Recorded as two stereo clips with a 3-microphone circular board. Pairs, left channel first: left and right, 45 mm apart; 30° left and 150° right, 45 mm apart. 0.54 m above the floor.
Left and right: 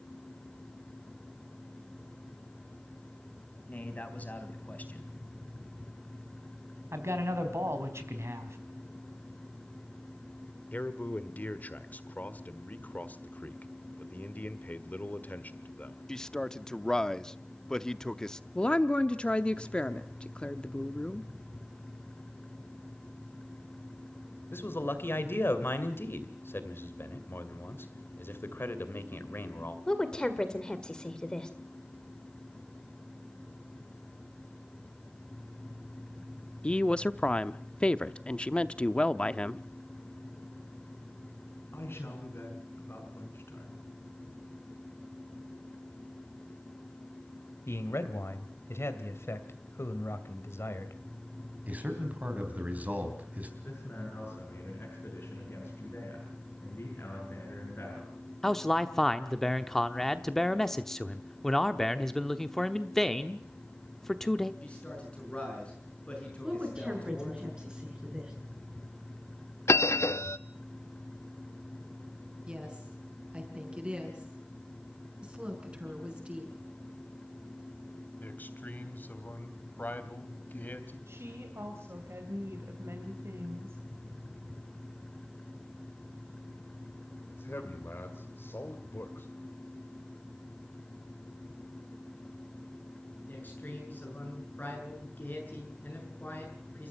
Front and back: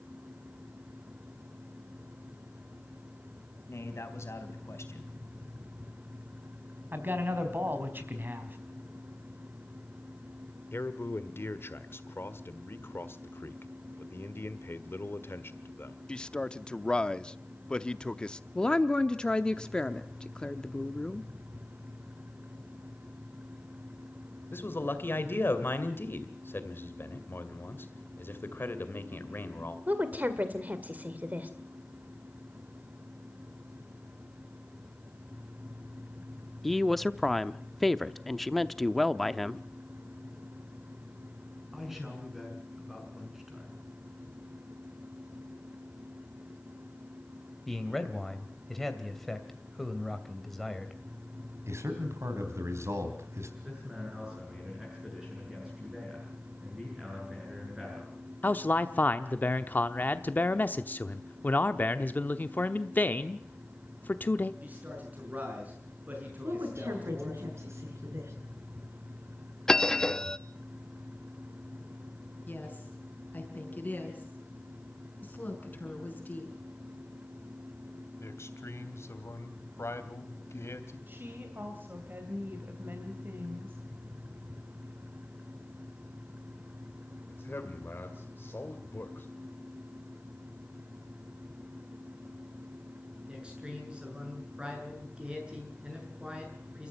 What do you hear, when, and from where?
3.7 s a man speaking: 40° left, 3.5 m
6.9 s a man speaking: 105° right, 3.5 m
10.7 s a man speaking: 45° left, 1.5 m
16.1 s a man speaking: 45° left, 0.6 m
18.6 s a woman speaking: 70° left, 0.9 m
24.5 s a man speaking: 60° left, 2.5 m
29.9 s a woman speaking: 165° left, 2.0 m
36.6 s a woman speaking: 115° left, 0.7 m
41.7 s a man speaking: 130° left, 6.5 m
47.7 s a man speaking: 115° left, 2 m
51.7 s a man speaking: 145° right, 3.5 m
53.6 s a man speaking: 135° left, 7 m
58.4 s a man speaking: 15° left, 0.8 m
64.6 s a man speaking: 160° left, 5.5 m
66.4 s a woman speaking: 160° right, 8 m
69.7 s a bell: 110° left, 0.6 m
72.5 s a woman speaking: 20° right, 6 m
78.2 s a man speaking: 45° left, 2.5 m
81.1 s a woman speaking: 110° right, 3 m
87.3 s a man speaking: 65° left, 3 m
93.3 s a man speaking: 145° left, 8 m